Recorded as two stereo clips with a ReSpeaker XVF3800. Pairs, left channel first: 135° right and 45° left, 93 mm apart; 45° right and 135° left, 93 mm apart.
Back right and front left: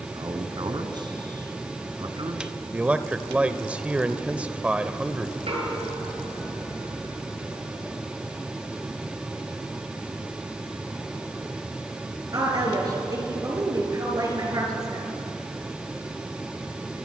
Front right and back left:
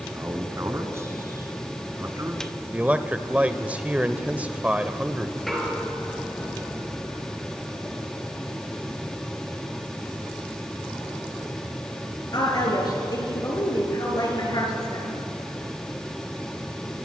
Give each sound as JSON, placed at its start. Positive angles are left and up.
{"t": 0.1, "sound": "a man speaking", "azimuth_deg": 75, "distance_m": 2.5}
{"t": 2.7, "sound": "a man speaking", "azimuth_deg": 95, "distance_m": 1.1}
{"t": 5.4, "sound": "knocking", "azimuth_deg": 45, "distance_m": 4.0}
{"t": 12.3, "sound": "a woman speaking", "azimuth_deg": -5, "distance_m": 7.0}